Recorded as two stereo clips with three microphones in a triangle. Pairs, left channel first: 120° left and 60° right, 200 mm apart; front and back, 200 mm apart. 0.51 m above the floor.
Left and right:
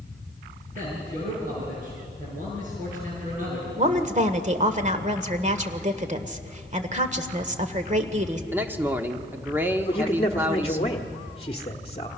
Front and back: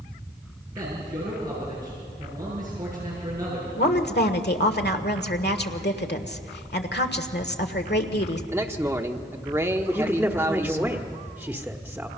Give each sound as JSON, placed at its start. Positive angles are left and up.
{"t": 0.8, "sound": "a man speaking", "azimuth_deg": -110, "distance_m": 7.5}
{"t": 3.8, "sound": "a woman speaking", "azimuth_deg": -15, "distance_m": 1.5}
{"t": 8.5, "sound": "a man speaking", "azimuth_deg": -125, "distance_m": 1.3}
{"t": 9.9, "sound": "a man speaking", "azimuth_deg": 105, "distance_m": 1.3}